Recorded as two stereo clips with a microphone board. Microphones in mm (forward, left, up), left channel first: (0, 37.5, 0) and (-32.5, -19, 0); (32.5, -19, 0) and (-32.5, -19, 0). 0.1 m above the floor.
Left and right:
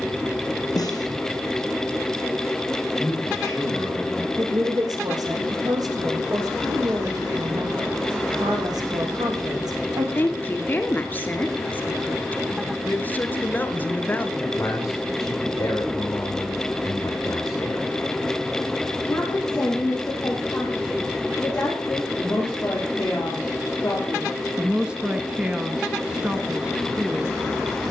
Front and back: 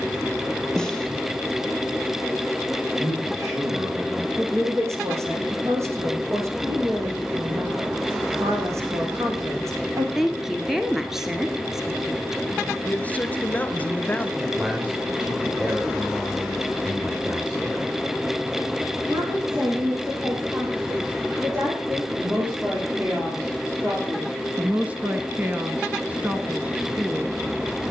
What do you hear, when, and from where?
0.8 s a snare drum: 85° left, 4 m
3.0 s a man speaking: 150° left, 6 m
4.4 s a woman speaking: 135° right, 5 m
10.2 s a woman speaking: 100° left, 1.6 m
12.8 s a man speaking: 35° left, 1.2 m
14.4 s a man speaking: 110° left, 7 m
19.1 s a woman speaking: 135° left, 8 m
22.2 s a woman speaking: 120° left, 5.5 m
24.6 s a woman speaking: 170° right, 1.1 m